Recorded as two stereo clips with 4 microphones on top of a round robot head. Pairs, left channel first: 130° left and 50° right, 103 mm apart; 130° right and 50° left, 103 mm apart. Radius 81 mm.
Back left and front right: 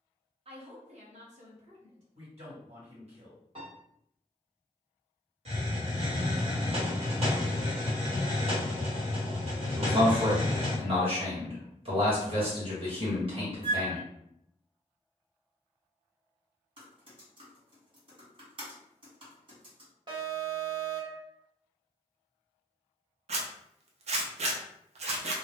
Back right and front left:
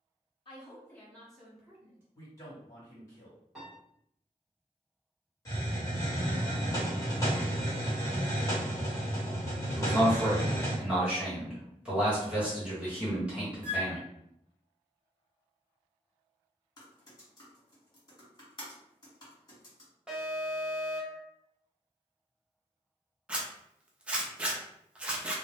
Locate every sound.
0.5 s a woman speaking: 85° right, 0.9 m; by 2.0 s 20° right, 1.4 m
2.1 s a man speaking: 70° right, 1.6 m
3.5 s a piano: 35° right, 1.0 m
5.5 s a hiss: 70° right, 1.3 m
9.8 s a man speaking: 30° right, 1.3 m
13.6 s a flute: 20° right, 1.6 m
16.8 s typing on a keyboard: 80° right, 1.5 m
20.1 s an alarm: 30° right, 1.2 m
23.3 s a zipper: 30° right, 0.5 m